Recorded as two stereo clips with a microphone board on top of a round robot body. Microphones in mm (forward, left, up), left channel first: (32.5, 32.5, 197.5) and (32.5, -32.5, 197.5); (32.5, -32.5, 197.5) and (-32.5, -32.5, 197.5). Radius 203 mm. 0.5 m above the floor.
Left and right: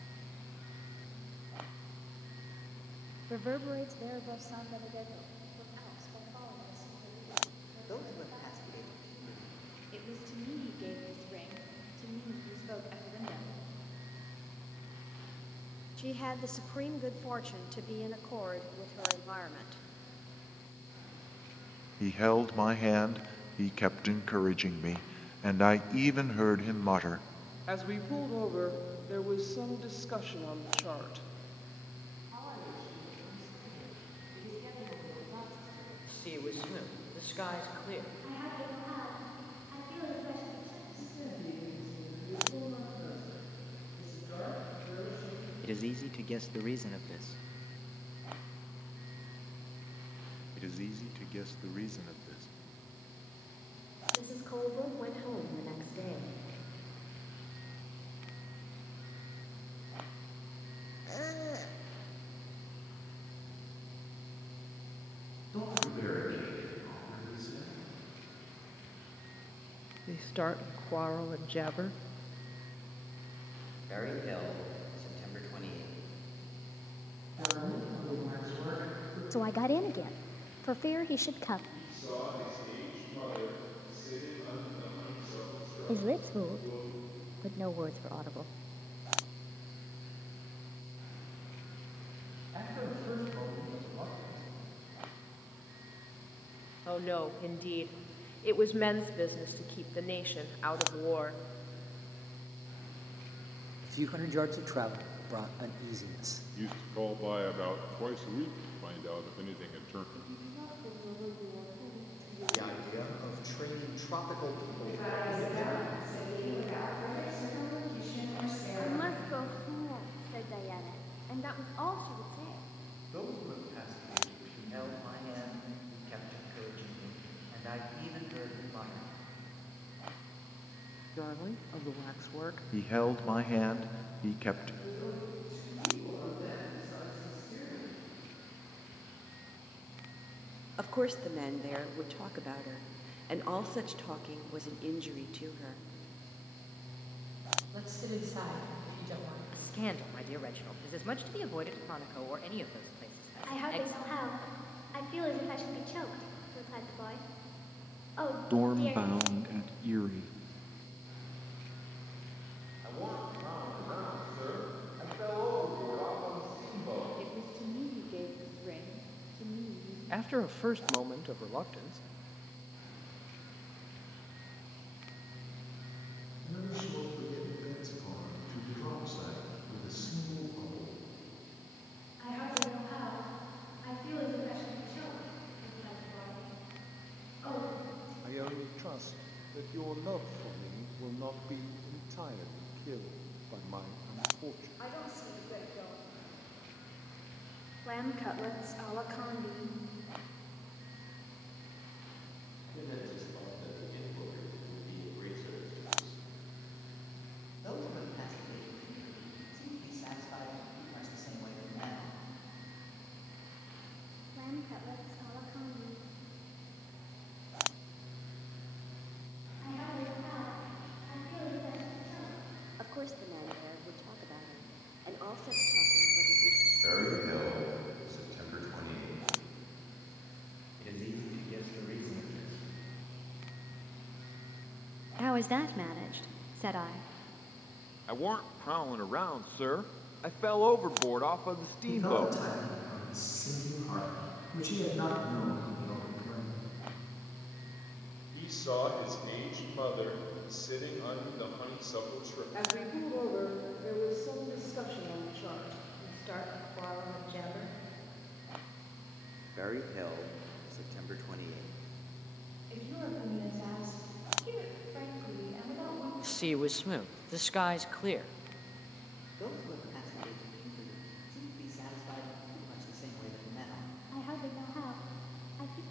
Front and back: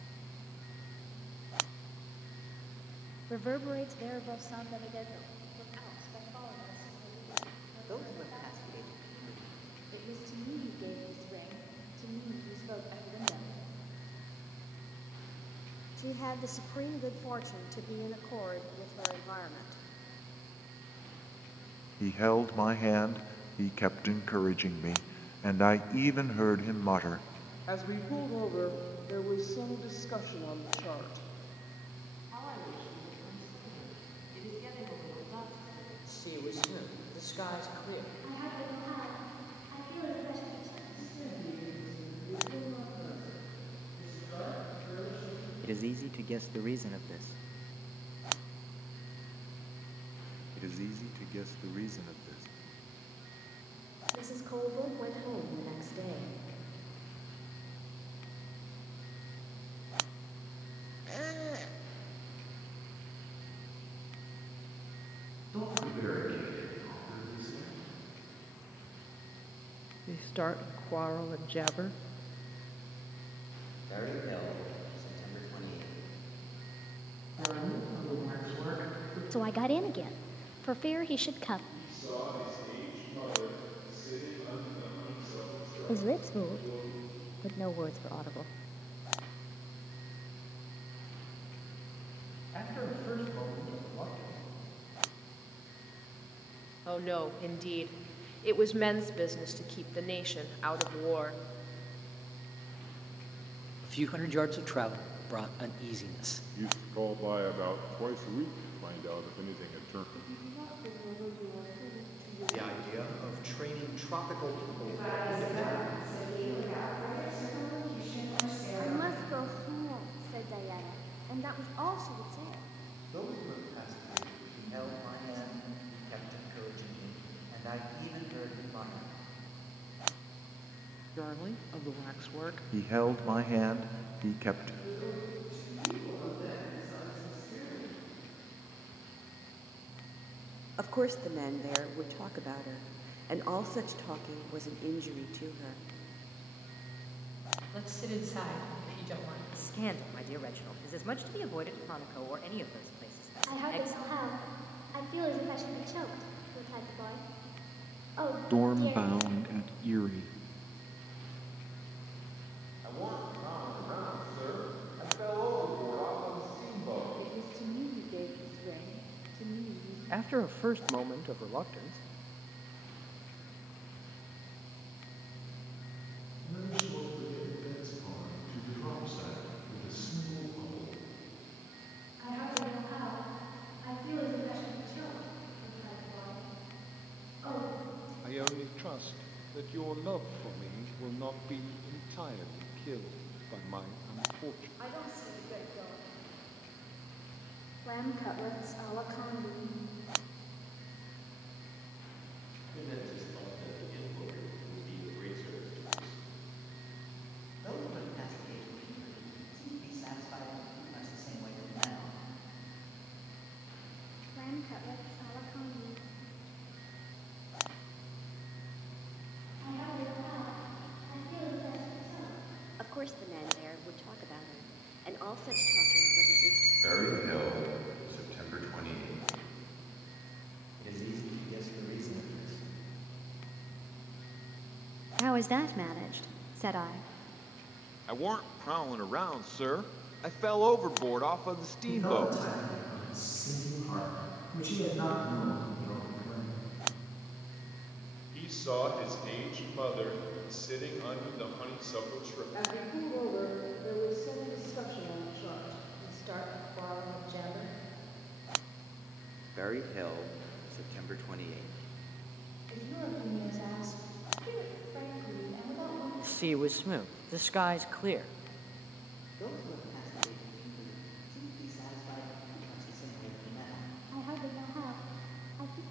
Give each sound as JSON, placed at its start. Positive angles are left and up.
{"t": 3.3, "sound": "a woman speaking", "azimuth_deg": -45, "distance_m": 0.9}
{"t": 7.9, "sound": "a man speaking", "azimuth_deg": 125, "distance_m": 2.0}
{"t": 9.9, "sound": "a woman speaking", "azimuth_deg": -170, "distance_m": 2.5}
{"t": 16.0, "sound": "a woman speaking", "azimuth_deg": 15, "distance_m": 1.3}
{"t": 22.0, "sound": "a man speaking", "azimuth_deg": 15, "distance_m": 0.7}
{"t": 27.7, "sound": "a woman speaking", "azimuth_deg": 0, "distance_m": 1.9}
{"t": 32.3, "sound": "a woman speaking", "azimuth_deg": -115, "distance_m": 5.0}
{"t": 36.0, "sound": "a man speaking", "azimuth_deg": 25, "distance_m": 2.5}
{"t": 38.2, "sound": "a woman speaking", "azimuth_deg": -155, "distance_m": 7.5}
{"t": 40.9, "sound": "a woman speaking", "azimuth_deg": 65, "distance_m": 8.5}
{"t": 45.6, "sound": "a man speaking", "azimuth_deg": 160, "distance_m": 0.7}
{"t": 50.6, "sound": "a man speaking", "azimuth_deg": 165, "distance_m": 1.0}
{"t": 54.1, "sound": "a woman speaking", "azimuth_deg": 155, "distance_m": 3.0}
{"t": 61.0, "sound": "a squeak", "azimuth_deg": 85, "distance_m": 1.0}
{"t": 65.5, "sound": "a man speaking", "azimuth_deg": 115, "distance_m": 7.0}
{"t": 70.1, "sound": "a woman speaking", "azimuth_deg": 40, "distance_m": 0.7}
{"t": 73.9, "sound": "a man speaking", "azimuth_deg": 15, "distance_m": 4.5}
{"t": 77.4, "sound": "a woman speaking", "azimuth_deg": -130, "distance_m": 5.5}
{"t": 79.3, "sound": "a woman speaking", "azimuth_deg": 70, "distance_m": 0.8}
{"t": 81.7, "sound": "a man speaking", "azimuth_deg": 145, "distance_m": 9.0}
{"t": 85.9, "sound": "a woman speaking", "azimuth_deg": -40, "distance_m": 0.8}
{"t": 92.5, "sound": "a man speaking", "azimuth_deg": -70, "distance_m": 4.0}
{"t": 96.9, "sound": "a woman speaking", "azimuth_deg": 70, "distance_m": 1.1}
{"t": 103.8, "sound": "a man speaking", "azimuth_deg": -85, "distance_m": 1.2}
{"t": 106.5, "sound": "a man speaking", "azimuth_deg": -170, "distance_m": 1.2}
{"t": 110.2, "sound": "a woman speaking", "azimuth_deg": -130, "distance_m": 2.5}
{"t": 112.5, "sound": "a man speaking", "azimuth_deg": 100, "distance_m": 3.0}
{"t": 114.8, "sound": "a woman speaking", "azimuth_deg": 100, "distance_m": 7.5}
{"t": 118.8, "sound": "a woman speaking", "azimuth_deg": 150, "distance_m": 1.7}
{"t": 123.1, "sound": "a man speaking", "azimuth_deg": -170, "distance_m": 4.5}
{"t": 124.5, "sound": "a man speaking", "azimuth_deg": -150, "distance_m": 3.5}
{"t": 131.2, "sound": "a woman speaking", "azimuth_deg": 80, "distance_m": 1.1}
{"t": 132.7, "sound": "a man speaking", "azimuth_deg": 155, "distance_m": 0.9}
{"t": 134.8, "sound": "a woman speaking", "azimuth_deg": 110, "distance_m": 8.0}
{"t": 140.8, "sound": "a woman speaking", "azimuth_deg": -160, "distance_m": 1.4}
{"t": 147.7, "sound": "a woman speaking", "azimuth_deg": -100, "distance_m": 3.0}
{"t": 149.5, "sound": "a man speaking", "azimuth_deg": 40, "distance_m": 1.5}
{"t": 153.5, "sound": "a woman speaking", "azimuth_deg": 165, "distance_m": 2.5}
{"t": 158.5, "sound": "a man speaking", "azimuth_deg": -130, "distance_m": 0.8}
{"t": 162.8, "sound": "a man speaking", "azimuth_deg": -150, "distance_m": 3.5}
{"t": 167.2, "sound": "a woman speaking", "azimuth_deg": -165, "distance_m": 1.7}
{"t": 170.1, "sound": "a man speaking", "azimuth_deg": -165, "distance_m": 0.8}
{"t": 176.4, "sound": "a man speaking", "azimuth_deg": 75, "distance_m": 6.5}
{"t": 182.2, "sound": "a woman speaking", "azimuth_deg": 145, "distance_m": 8.5}
{"t": 188.2, "sound": "a man speaking", "azimuth_deg": -115, "distance_m": 1.2}
{"t": 194.8, "sound": "a woman speaking", "azimuth_deg": 125, "distance_m": 3.0}
{"t": 197.8, "sound": "a woman speaking", "azimuth_deg": 10, "distance_m": 2.5}
{"t": 202.7, "sound": "a man speaking", "azimuth_deg": 95, "distance_m": 5.5}
{"t": 207.6, "sound": "a man speaking", "azimuth_deg": 80, "distance_m": 6.0}
{"t": 214.3, "sound": "a woman speaking", "azimuth_deg": -65, "distance_m": 2.0}
{"t": 219.6, "sound": "a woman speaking", "azimuth_deg": 160, "distance_m": 5.5}
{"t": 222.8, "sound": "a woman speaking", "azimuth_deg": -100, "distance_m": 1.8}
{"t": 225.5, "sound": "a scream", "azimuth_deg": 125, "distance_m": 9.5}
{"t": 226.8, "sound": "a man speaking", "azimuth_deg": -115, "distance_m": 5.0}
{"t": 230.8, "sound": "a man speaking", "azimuth_deg": 155, "distance_m": 4.5}
{"t": 235.2, "sound": "a woman speaking", "azimuth_deg": -135, "distance_m": 0.9}
{"t": 238.1, "sound": "a man speaking", "azimuth_deg": 70, "distance_m": 0.7}
{"t": 241.9, "sound": "a man speaking", "azimuth_deg": 55, "distance_m": 8.5}
{"t": 248.3, "sound": "a man speaking", "azimuth_deg": 80, "distance_m": 3.0}
{"t": 252.5, "sound": "a woman speaking", "azimuth_deg": 40, "distance_m": 3.0}
{"t": 256.0, "sound": "a woman speaking", "azimuth_deg": 155, "distance_m": 3.0}
{"t": 259.6, "sound": "a man speaking", "azimuth_deg": -125, "distance_m": 1.8}
{"t": 262.7, "sound": "a woman speaking", "azimuth_deg": -150, "distance_m": 5.0}
{"t": 266.2, "sound": "a man speaking", "azimuth_deg": 170, "distance_m": 0.7}
{"t": 269.4, "sound": "a man speaking", "azimuth_deg": 35, "distance_m": 3.0}
{"t": 274.1, "sound": "a woman speaking", "azimuth_deg": 150, "distance_m": 1.4}